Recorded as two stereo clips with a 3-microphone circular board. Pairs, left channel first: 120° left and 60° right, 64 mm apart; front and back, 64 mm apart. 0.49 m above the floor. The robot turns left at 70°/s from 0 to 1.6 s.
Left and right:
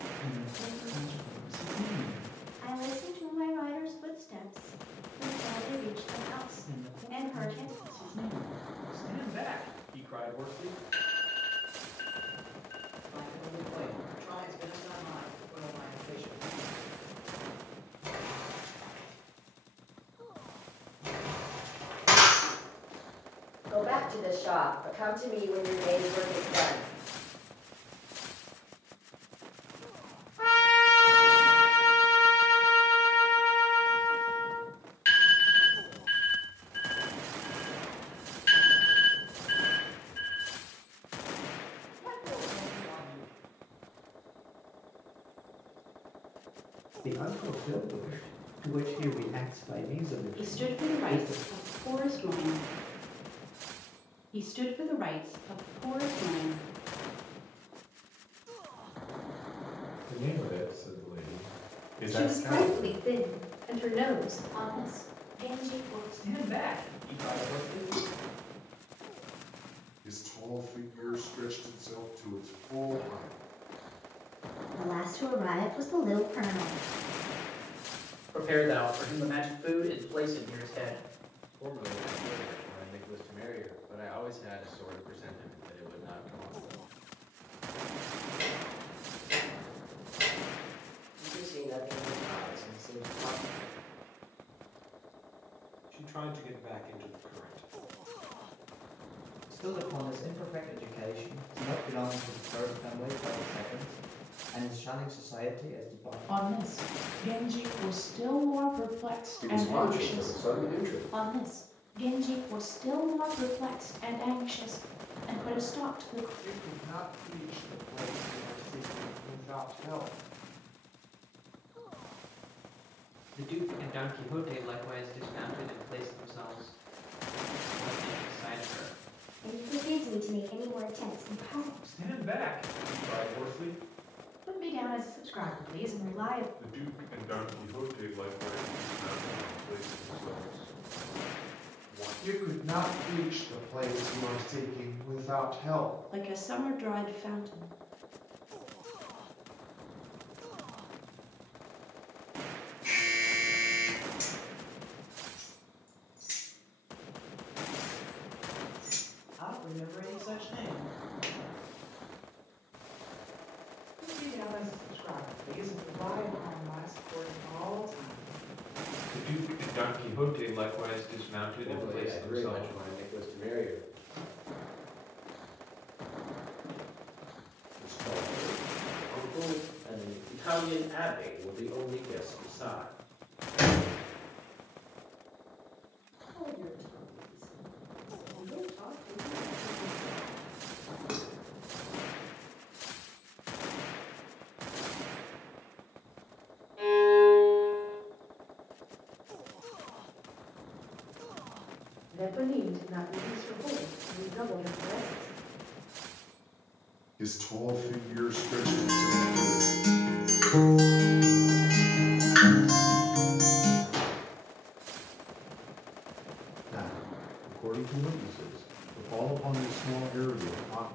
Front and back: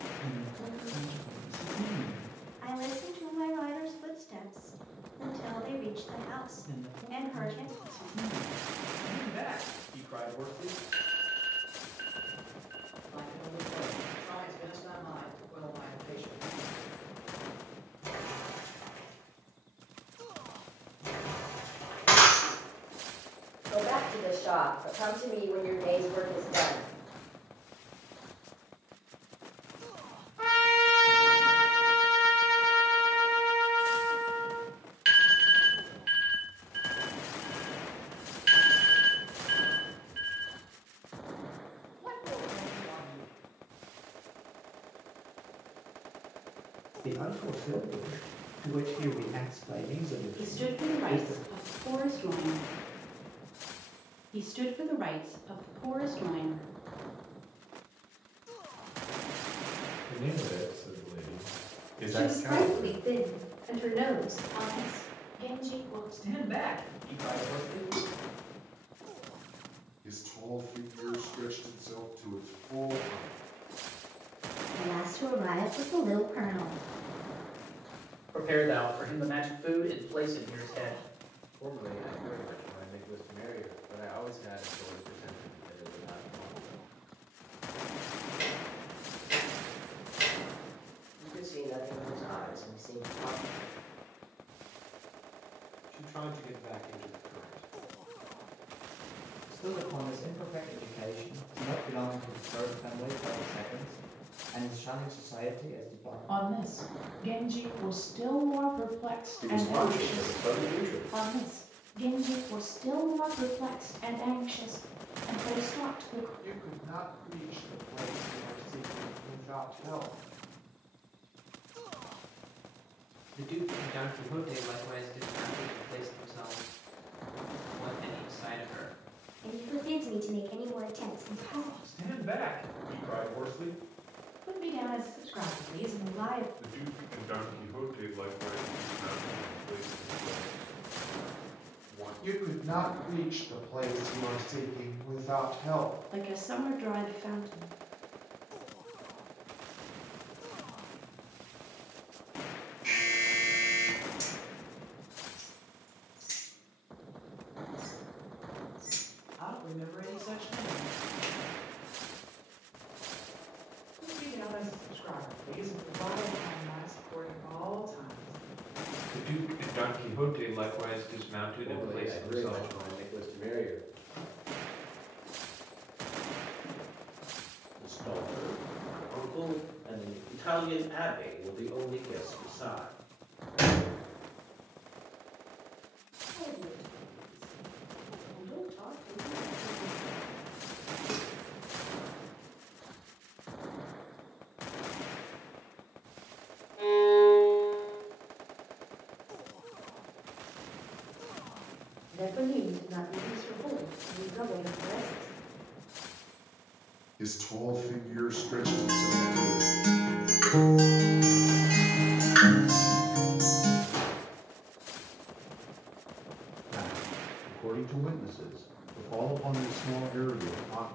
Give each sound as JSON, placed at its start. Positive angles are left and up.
{"t": 0.2, "sound": "a woman speaking", "azimuth_deg": 110, "distance_m": 1.0}
{"t": 2.6, "sound": "a woman speaking", "azimuth_deg": 85, "distance_m": 0.7}
{"t": 6.7, "sound": "a woman speaking", "azimuth_deg": -60, "distance_m": 0.7}
{"t": 8.9, "sound": "a man speaking", "azimuth_deg": -95, "distance_m": 0.8}
{"t": 10.9, "sound": "an alarm", "azimuth_deg": 140, "distance_m": 1.5}
{"t": 13.1, "sound": "a man speaking", "azimuth_deg": -30, "distance_m": 1.6}
{"t": 18.0, "sound": "an explosion", "azimuth_deg": -15, "distance_m": 0.7}
{"t": 22.1, "sound": "breaking glass", "azimuth_deg": -60, "distance_m": 0.9}
{"t": 23.7, "sound": "a woman speaking", "azimuth_deg": -25, "distance_m": 1.1}
{"t": 26.5, "sound": "a crack", "azimuth_deg": 0, "distance_m": 1.5}
{"t": 30.4, "sound": "a trumpet", "azimuth_deg": 80, "distance_m": 0.9}
{"t": 35.0, "sound": "an alarm", "azimuth_deg": 100, "distance_m": 1.4}
{"t": 42.0, "sound": "a man speaking", "azimuth_deg": 90, "distance_m": 1.2}
{"t": 47.0, "sound": "a man speaking", "azimuth_deg": 105, "distance_m": 0.7}
{"t": 50.4, "sound": "a woman speaking", "azimuth_deg": -175, "distance_m": 0.9}
{"t": 54.3, "sound": "a woman speaking", "azimuth_deg": 135, "distance_m": 0.8}
{"t": 60.1, "sound": "a man speaking", "azimuth_deg": 115, "distance_m": 0.8}
{"t": 62.1, "sound": "a woman speaking", "azimuth_deg": 175, "distance_m": 0.9}
{"t": 64.5, "sound": "a woman speaking", "azimuth_deg": -25, "distance_m": 1.7}
{"t": 66.1, "sound": "a man speaking", "azimuth_deg": 80, "distance_m": 1.6}
{"t": 67.9, "sound": "dishes clattering", "azimuth_deg": 90, "distance_m": 1.2}
{"t": 70.0, "sound": "a man speaking", "azimuth_deg": -140, "distance_m": 1.3}
{"t": 74.8, "sound": "a woman speaking", "azimuth_deg": 175, "distance_m": 1.2}
{"t": 78.3, "sound": "a man speaking", "azimuth_deg": 55, "distance_m": 1.8}
{"t": 81.6, "sound": "a man speaking", "azimuth_deg": 15, "distance_m": 0.9}
{"t": 88.4, "sound": "ticking", "azimuth_deg": -115, "distance_m": 1.2}
{"t": 91.2, "sound": "a man speaking", "azimuth_deg": 30, "distance_m": 1.5}
{"t": 95.9, "sound": "a man speaking", "azimuth_deg": -25, "distance_m": 0.9}
{"t": 99.5, "sound": "a man speaking", "azimuth_deg": 55, "distance_m": 1.7}
{"t": 106.3, "sound": "a woman speaking", "azimuth_deg": 20, "distance_m": 1.0}
{"t": 109.4, "sound": "a man speaking", "azimuth_deg": 125, "distance_m": 1.3}
{"t": 111.1, "sound": "a woman speaking", "azimuth_deg": -165, "distance_m": 0.8}
{"t": 116.4, "sound": "a woman speaking", "azimuth_deg": 160, "distance_m": 0.8}
{"t": 123.3, "sound": "a man speaking", "azimuth_deg": 90, "distance_m": 0.8}
{"t": 129.4, "sound": "a woman speaking", "azimuth_deg": 70, "distance_m": 0.7}
{"t": 131.8, "sound": "a man speaking", "azimuth_deg": -15, "distance_m": 1.4}
{"t": 134.4, "sound": "a woman speaking", "azimuth_deg": -155, "distance_m": 1.1}
{"t": 136.6, "sound": "a man speaking", "azimuth_deg": 125, "distance_m": 1.2}
{"t": 142.2, "sound": "a woman speaking", "azimuth_deg": -10, "distance_m": 1.3}
{"t": 146.1, "sound": "a woman speaking", "azimuth_deg": -140, "distance_m": 0.7}
{"t": 152.8, "sound": "an alarm", "azimuth_deg": -95, "distance_m": 1.2}
{"t": 154.2, "sound": "keys jangling", "azimuth_deg": 0, "distance_m": 1.4}
{"t": 159.4, "sound": "a man speaking", "azimuth_deg": 75, "distance_m": 1.5}
{"t": 161.2, "sound": "a finger snap", "azimuth_deg": -120, "distance_m": 1.0}
{"t": 164.0, "sound": "a woman speaking", "azimuth_deg": -15, "distance_m": 1.2}
{"t": 169.1, "sound": "a man speaking", "azimuth_deg": 55, "distance_m": 1.7}
{"t": 171.7, "sound": "a man speaking", "azimuth_deg": -125, "distance_m": 1.2}
{"t": 174.0, "sound": "a drawer", "azimuth_deg": -55, "distance_m": 0.6}
{"t": 177.8, "sound": "a man speaking", "azimuth_deg": 60, "distance_m": 1.4}
{"t": 183.6, "sound": "a door slam", "azimuth_deg": 60, "distance_m": 1.6}
{"t": 186.3, "sound": "a woman speaking", "azimuth_deg": 70, "distance_m": 1.7}
{"t": 191.1, "sound": "dishes clattering", "azimuth_deg": -110, "distance_m": 0.6}
{"t": 196.8, "sound": "a violin", "azimuth_deg": -5, "distance_m": 1.6}
{"t": 202.1, "sound": "a woman speaking", "azimuth_deg": 105, "distance_m": 1.5}
{"t": 207.2, "sound": "a man speaking", "azimuth_deg": 75, "distance_m": 0.7}
{"t": 208.7, "sound": "a guitar", "azimuth_deg": 50, "distance_m": 0.6}
{"t": 213.9, "sound": "a gunshot", "azimuth_deg": 30, "distance_m": 0.6}
{"t": 216.7, "sound": "a man speaking", "azimuth_deg": 40, "distance_m": 1.0}